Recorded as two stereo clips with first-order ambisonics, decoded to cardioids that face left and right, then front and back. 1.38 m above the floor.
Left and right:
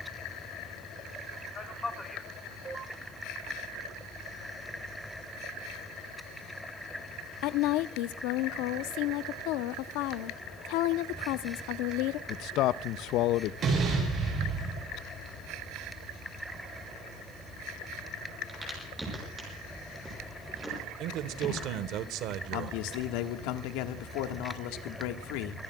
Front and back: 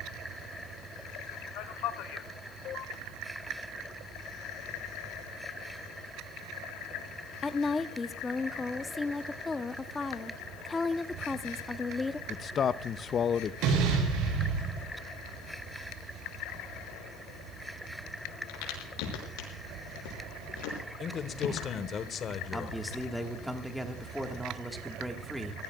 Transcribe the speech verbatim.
At night, these glowing coals seem like a pillar of fire, telling of the presence of their leader. It stopped and swallowed it. England still stands outside Europe. Obviously, they would come together before the Nautilus could break free.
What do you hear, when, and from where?
1.6 s a man speaking: 25° left, 1.8 m; by 3.0 s 45° right, 1.3 m
7.4 s a woman speaking: 75° left, 0.8 m
12.3 s a man speaking: 60° left, 0.5 m
13.6 s an explosion: 145° right, 6 m
18.5 s a crack: 5° right, 6 m
21.0 s a man speaking: 60° right, 1.1 m
22.5 s a man speaking: 95° left, 1.5 m